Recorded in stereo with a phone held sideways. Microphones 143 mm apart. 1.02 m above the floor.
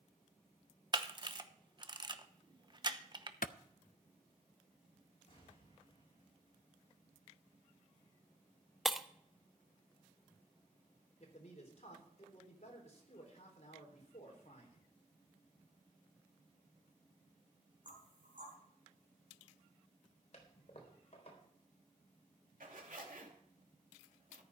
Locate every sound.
0.9 s a camera shutter: 30° right (ahead or behind), 0.9 m
3.4 s a clap: 80° left, 0.5 m
5.3 s an explosion: 40° left (ahead or behind), 9 m
8.8 s breaking glass: centre (ahead or behind), 0.8 m
11.2 s a man speaking: 50° left (ahead or behind), 4 m
17.9 s knocking: 70° right (ahead or behind), 6.5 m
20.3 s a toilet flushing: 45° left (ahead or behind), 4 m
22.6 s a zipper: 70° right (ahead or behind), 2.5 m